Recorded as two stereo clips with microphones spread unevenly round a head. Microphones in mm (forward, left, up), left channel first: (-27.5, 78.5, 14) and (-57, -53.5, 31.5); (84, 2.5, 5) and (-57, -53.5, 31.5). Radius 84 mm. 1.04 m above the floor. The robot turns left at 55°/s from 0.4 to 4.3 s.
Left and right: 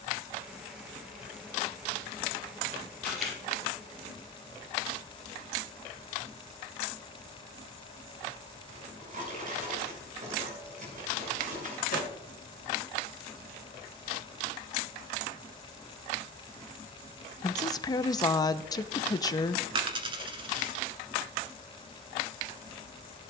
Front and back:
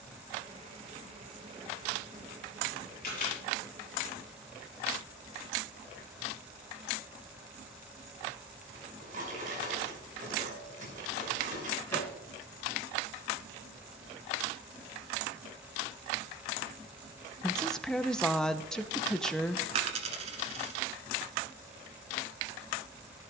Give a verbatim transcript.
Princess Parizade took the picture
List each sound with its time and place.
3.0 s a camera shutter: 5° right, 5.5 m; by 3.4 s 20° right, 5.5 m
8.7 s a drawer: 125° right, 6.5 m
11.9 s a pop: 100° left, 3 m
17.4 s a woman speaking: 90° left, 0.7 m
19.8 s a dropped coin: 135° right, 1.5 m